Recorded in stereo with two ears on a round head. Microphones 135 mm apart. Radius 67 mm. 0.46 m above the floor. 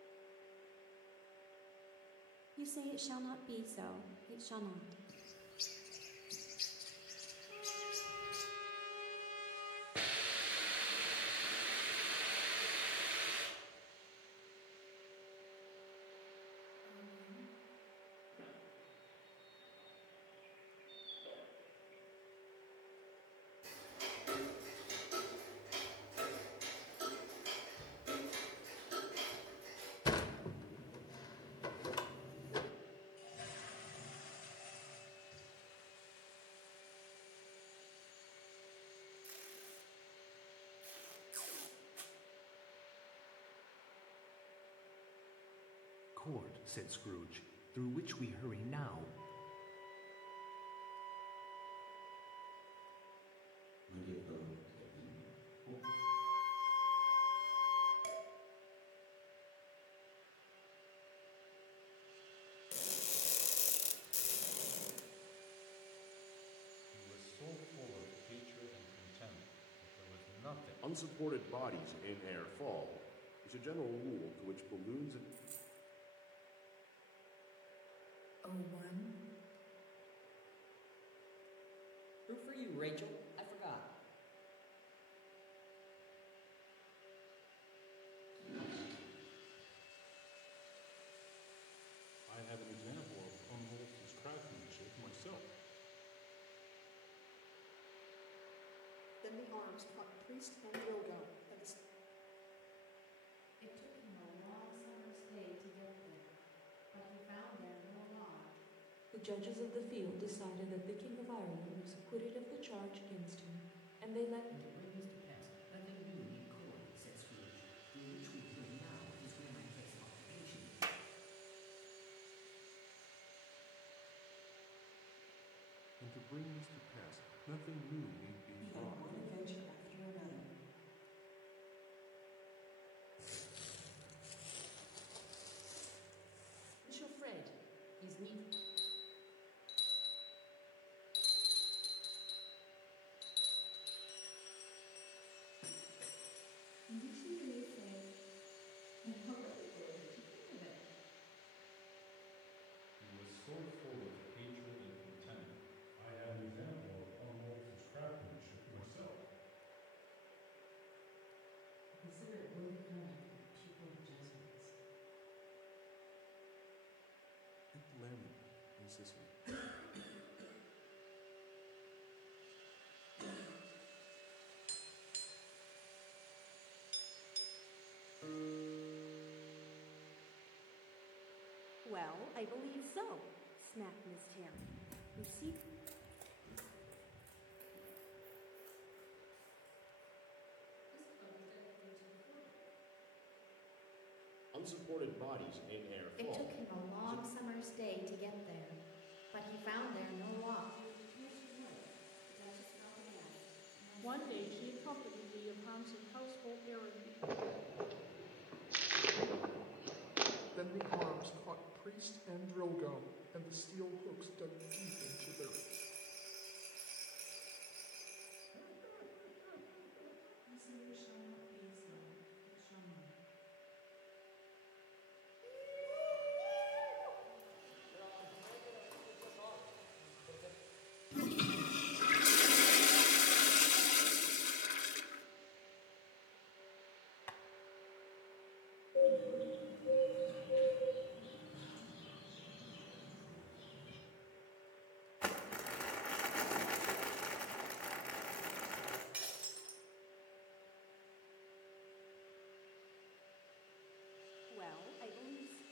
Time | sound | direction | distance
2.6 | a woman speaking | 25° right (ahead or behind) | 0.8 m
5.1 | a bird | 60° left (ahead or behind) | 1.3 m
7.5 | a trumpet | 50° left (ahead or behind) | 2.0 m
9.9 | a hiss | 10° right (ahead or behind) | 2 m
16.8 | a woman speaking | 30° left (ahead or behind) | 2.5 m
18.3 | a squeak | centre (ahead or behind) | 5 m
23.6 | ticking | 35° right (ahead or behind) | 5.5 m
30.1 | a sliding door | 25° left (ahead or behind) | 0.5 m
33.2 | a toilet flushing | 55° left (ahead or behind) | 1.7 m
39.2 | tape being pulled | 10° right (ahead or behind) | 1.3 m
46.2 | a man speaking | 10° left (ahead or behind) | 0.7 m
49.2 | a flute | 5° left (ahead or behind) | 1.7 m
53.9 | a man speaking | 40° right (ahead or behind) | 5.5 m
55.8 | a flute | 20° left (ahead or behind) | 1.5 m
58.0 | dishes clattering | 60° right (ahead or behind) | 3 m
62.7 | crushing | 40° left (ahead or behind) | 1.0 m
66.9 | a man speaking | 5° left (ahead or behind) | 1.7 m
70.8 | a man speaking | 15° left (ahead or behind) | 0.8 m
75.3 | a dropped coin | 80° right | 1.7 m
78.4 | a woman speaking | 15° left (ahead or behind) | 1.5 m
82.3 | a man speaking | 40° left (ahead or behind) | 1.4 m
88.3 | a drawer | 30° right (ahead or behind) | 5 m
92.3 | a man speaking | 35° left (ahead or behind) | 1.2 m
99.2 | a woman speaking | 40° left (ahead or behind) | 1.3 m
100.7 | tapping | 70° left (ahead or behind) | 2.5 m
103.6 | a woman speaking | 50° left (ahead or behind) | 4.5 m
109.1 | a woman speaking | 5° right (ahead or behind) | 1.5 m
114.5 | a man speaking | 50° right (ahead or behind) | 2.5 m
116.5 | a man speaking | 15° left (ahead or behind) | 4.5 m
120.8 | a clap | 20° right (ahead or behind) | 0.8 m
126.0 | a man speaking | 20° left (ahead or behind) | 0.8 m
128.6 | a woman speaking | 30° left (ahead or behind) | 3 m
133.2 | footsteps | 15° left (ahead or behind) | 0.6 m
136.8 | a woman speaking | 20° right (ahead or behind) | 1.7 m
138.5 | a bell | 75° left (ahead or behind) | 3.5 m
144.1 | a bell | 70° left (ahead or behind) | 1.3 m
146.9 | a woman speaking | 45° left (ahead or behind) | 3.5 m
153.0 | a man speaking | 10° right (ahead or behind) | 2.5 m
156.0 | a man speaking | 55° right (ahead or behind) | 3 m
161.9 | a woman speaking | 5° right (ahead or behind) | 6.5 m
167.7 | a man speaking | 20° left (ahead or behind) | 0.8 m
169.4 | a cough | 55° right (ahead or behind) | 5 m
174.7 | tapping | 10° right (ahead or behind) | 1.3 m
178.2 | a guitar | 20° left (ahead or behind) | 2 m
181.8 | a woman speaking | 10° right (ahead or behind) | 0.9 m
184.5 | running footsteps | 15° left (ahead or behind) | 1.3 m
190.9 | a woman speaking | 45° right (ahead or behind) | 4.5 m
194.5 | a man speaking | 30° right (ahead or behind) | 1.5 m
196.2 | a woman speaking | 55° left (ahead or behind) | 1.9 m
200.7 | a woman speaking | 55° left (ahead or behind) | 4.5 m
204.0 | a woman speaking | 25° left (ahead or behind) | 1.5 m
207.2 | a splash | 10° right (ahead or behind) | 1.0 m
210.6 | a woman speaking | 10° right (ahead or behind) | 1.3 m
214.6 | a rattle | 55° right (ahead or behind) | 5.5 m
218.5 | a squeak | 75° right (ahead or behind) | 1.2 m
220.5 | a woman speaking | 35° right (ahead or behind) | 5 m
225.4 | a shout | 25° left (ahead or behind) | 1.8 m
231.1 | a toilet flushing | 50° left (ahead or behind) | 0.6 m
237.3 | tapping | 15° left (ahead or behind) | 0.6 m
238.9 | a bird | 85° left | 3 m
245.2 | crumpling | 5° left (ahead or behind) | 1.3 m
249.1 | breaking glass | 5° right (ahead or behind) | 2 m
254.5 | a woman speaking | 10° left (ahead or behind) | 0.8 m